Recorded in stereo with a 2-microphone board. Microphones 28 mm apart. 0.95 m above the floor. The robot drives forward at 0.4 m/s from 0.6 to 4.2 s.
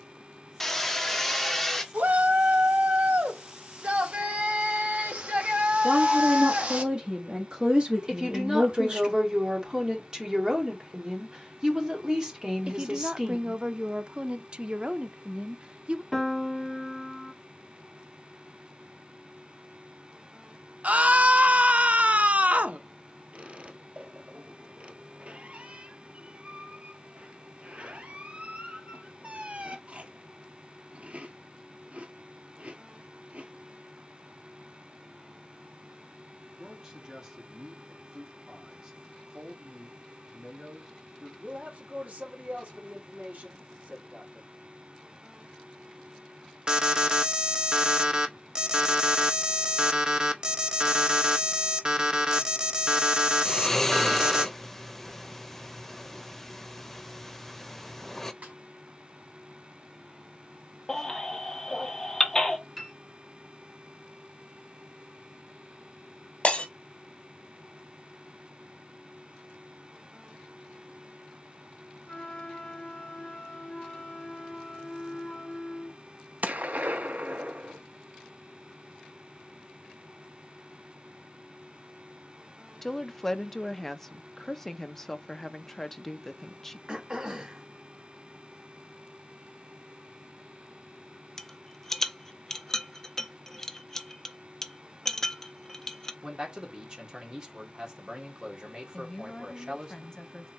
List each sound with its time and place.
0.6 s hammering: 15° left (ahead or behind), 0.9 m; by 1.8 s 10° left (ahead or behind), 1.4 m
1.9 s a shout: 70° right (ahead or behind), 1.2 m; by 6.8 s 50° right (ahead or behind), 1.5 m
5.8 s a woman speaking: 30° right (ahead or behind), 1.5 m
8.1 s a woman speaking: 20° right (ahead or behind), 2.5 m
12.7 s a woman speaking: 40° right (ahead or behind), 0.5 m
16.1 s a piano: 5° left (ahead or behind), 0.6 m
20.8 s a scream: 60° right (ahead or behind), 0.5 m
23.3 s a squeak: 45° right (ahead or behind), 1.4 m
29.9 s chewing: 55° right (ahead or behind), 2 m
36.6 s a man speaking: 20° right (ahead or behind), 1.9 m
41.4 s a man speaking: 70° right (ahead or behind), 2.5 m
46.7 s an alarm: 25° right (ahead or behind), 0.7 m
53.5 s snoring: 5° left (ahead or behind), 0.5 m
58.4 s a snare drum: 55° right (ahead or behind), 3.5 m
60.9 s a baby crying: 15° left (ahead or behind), 1.2 m
62.8 s a piano: centre (ahead or behind), 2 m
66.4 s breaking glass: 45° left (ahead or behind), 1.5 m
72.0 s a flute: 50° left (ahead or behind), 1.1 m
76.4 s a gunshot: 65° right (ahead or behind), 0.6 m
82.8 s a woman speaking: 10° left (ahead or behind), 0.6 m
86.9 s throat clearing: 25° right (ahead or behind), 1.5 m
91.4 s a rattle: 20° left (ahead or behind), 0.5 m
96.2 s a man speaking: 25° right (ahead or behind), 2 m
98.9 s a woman speaking: 15° left (ahead or behind), 0.8 m